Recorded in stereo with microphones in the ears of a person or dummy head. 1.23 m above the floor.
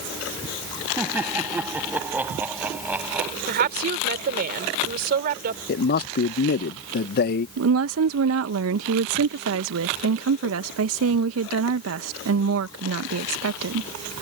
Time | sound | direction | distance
1.0 | laughter | 15° right (ahead or behind) | ?
3.5 | a woman speaking | 50° right (ahead or behind) | ?
5.7 | a man speaking | 55° left (ahead or behind) | ?
7.6 | a woman speaking | 75° right (ahead or behind) | ?